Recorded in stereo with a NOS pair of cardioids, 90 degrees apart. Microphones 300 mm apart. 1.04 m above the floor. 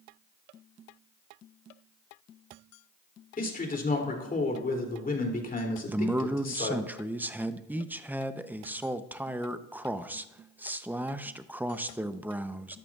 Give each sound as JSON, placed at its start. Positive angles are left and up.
{"t": 3.4, "sound": "a man speaking", "azimuth_deg": 30, "distance_m": 3.0}
{"t": 5.9, "sound": "a man speaking", "azimuth_deg": -5, "distance_m": 0.7}